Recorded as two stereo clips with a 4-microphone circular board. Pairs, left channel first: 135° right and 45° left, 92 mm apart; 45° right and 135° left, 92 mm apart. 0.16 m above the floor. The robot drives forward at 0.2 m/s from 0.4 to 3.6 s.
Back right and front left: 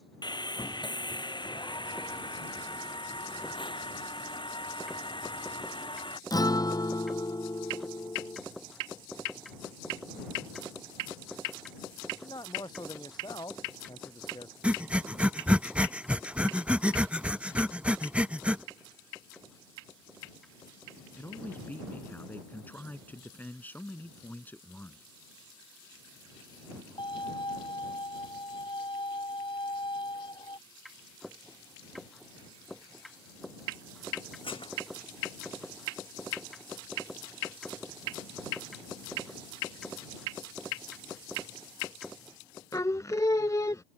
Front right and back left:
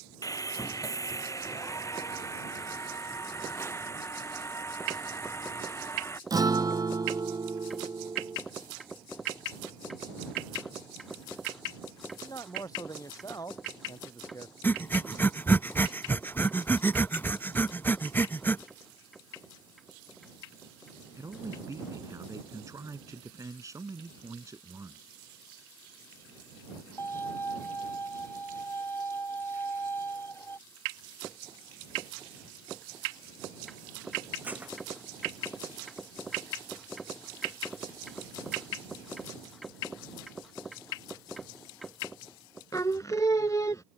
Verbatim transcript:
Not more so than yourself, answered the Scarecrow. It always beat me how they contrived to defend so many points at once. I'm good.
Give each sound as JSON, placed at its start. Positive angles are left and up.
{"t": 0.2, "sound": "sawing", "azimuth_deg": -95}
{"t": 6.3, "sound": "a guitar", "azimuth_deg": 180}
{"t": 12.2, "sound": "a man speaking", "azimuth_deg": -95}
{"t": 14.6, "sound": "breathing", "azimuth_deg": -15}
{"t": 21.2, "sound": "a man speaking", "azimuth_deg": 165}
{"t": 27.0, "sound": "a violin", "azimuth_deg": -110}
{"t": 34.4, "sound": "dishes clattering", "azimuth_deg": -150}
{"t": 42.7, "sound": "singing", "azimuth_deg": -90}